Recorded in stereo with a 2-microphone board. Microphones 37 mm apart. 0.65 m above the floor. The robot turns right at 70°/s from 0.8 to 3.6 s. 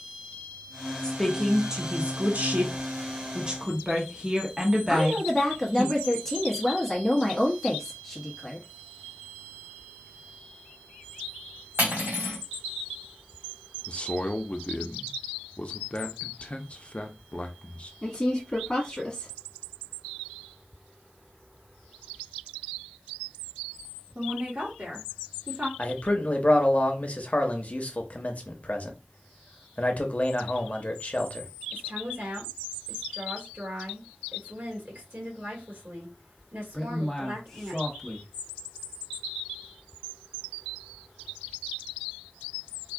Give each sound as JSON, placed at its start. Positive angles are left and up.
{"t": 1.0, "sound": "a woman speaking", "side_deg": 20, "distance_m": 0.9}
{"t": 4.9, "sound": "a woman speaking", "side_deg": 5, "distance_m": 0.8}
{"t": 11.8, "sound": "cutlery clinking", "side_deg": -75, "distance_m": 2.0}
{"t": 13.9, "sound": "a man speaking", "side_deg": 35, "distance_m": 0.6}
{"t": 18.0, "sound": "a woman speaking", "side_deg": 20, "distance_m": 1.2}
{"t": 24.1, "sound": "a woman speaking", "side_deg": -50, "distance_m": 1.5}
{"t": 25.8, "sound": "a man speaking", "side_deg": 40, "distance_m": 0.8}
{"t": 31.7, "sound": "a woman speaking", "side_deg": -65, "distance_m": 2.0}
{"t": 36.7, "sound": "a man speaking", "side_deg": 0, "distance_m": 1.1}